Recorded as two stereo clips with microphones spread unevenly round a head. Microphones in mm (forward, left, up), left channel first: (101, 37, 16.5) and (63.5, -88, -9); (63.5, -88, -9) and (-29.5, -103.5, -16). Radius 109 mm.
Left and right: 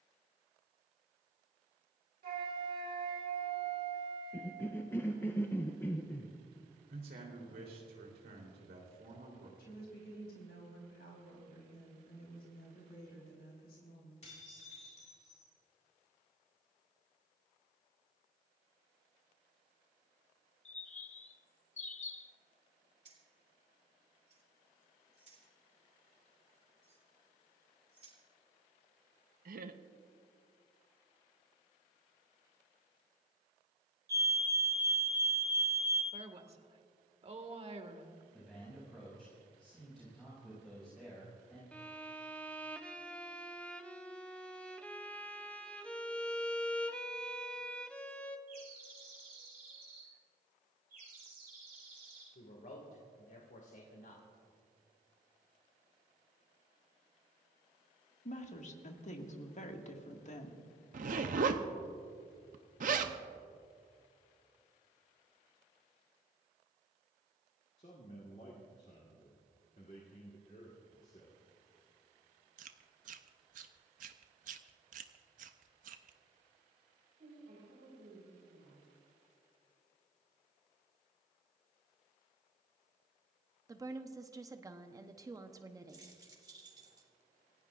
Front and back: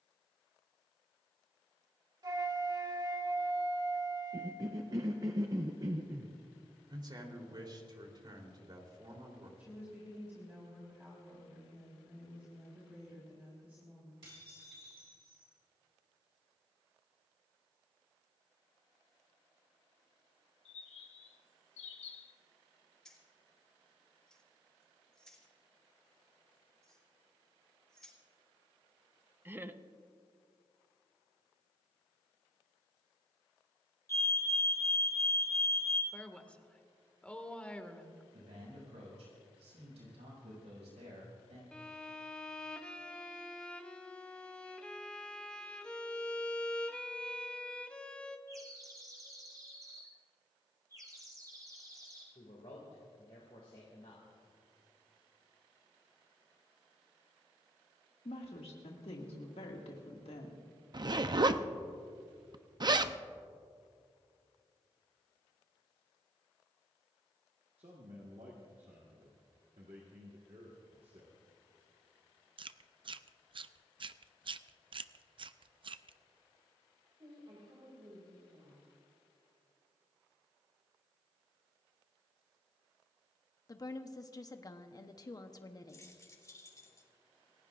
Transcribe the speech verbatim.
Prince Andrew wished to return to that former She was worship. beginning to know her power again, and it was never greater than at this moment. Where was I? Oh, I remember. The band approached, seemed to talk with those there, and We were roped and therefore safe enough. Matters and things were very different then. Some men liked Samuel, and they came to Eric and said, Which I probably did like. The Burnham sisters had gone, and the two aunts were knitting.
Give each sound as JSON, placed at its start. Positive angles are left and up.
{"t": 2.2, "sound": "a flute", "azimuth_deg": -125, "distance_m": 1.9}
{"t": 4.3, "sound": "a cough", "azimuth_deg": 135, "distance_m": 0.5}
{"t": 6.9, "sound": "a man speaking", "azimuth_deg": -130, "distance_m": 3.5}
{"t": 9.6, "sound": "a woman speaking", "azimuth_deg": 110, "distance_m": 4.0}
{"t": 14.2, "sound": "dishes clattering", "azimuth_deg": 130, "distance_m": 3.5}
{"t": 20.6, "sound": "a bird", "azimuth_deg": 35, "distance_m": 0.8}
{"t": 23.1, "sound": "keys jangling", "azimuth_deg": -75, "distance_m": 5.0}
{"t": 29.4, "sound": "laughter", "azimuth_deg": -100, "distance_m": 1.0}
{"t": 34.1, "sound": "a fire alarm", "azimuth_deg": -45, "distance_m": 2.5}
{"t": 36.1, "sound": "a woman speaking", "azimuth_deg": -70, "distance_m": 2.0}
{"t": 38.3, "sound": "a man speaking", "azimuth_deg": 160, "distance_m": 6.5}
{"t": 41.7, "sound": "a violin", "azimuth_deg": 55, "distance_m": 0.7}
{"t": 48.5, "sound": "a bird", "azimuth_deg": -120, "distance_m": 6.0}
{"t": 52.4, "sound": "a man speaking", "azimuth_deg": 55, "distance_m": 2.0}
{"t": 58.2, "sound": "a woman speaking", "azimuth_deg": 50, "distance_m": 2.0}
{"t": 60.9, "sound": "a zipper", "azimuth_deg": -130, "distance_m": 0.7}
{"t": 67.8, "sound": "a man speaking", "azimuth_deg": 135, "distance_m": 1.5}
{"t": 72.6, "sound": "chewing", "azimuth_deg": -140, "distance_m": 0.6}
{"t": 77.2, "sound": "a woman speaking", "azimuth_deg": -135, "distance_m": 5.5}
{"t": 83.7, "sound": "a woman speaking", "azimuth_deg": -45, "distance_m": 1.0}
{"t": 85.9, "sound": "keys jangling", "azimuth_deg": -45, "distance_m": 3.5}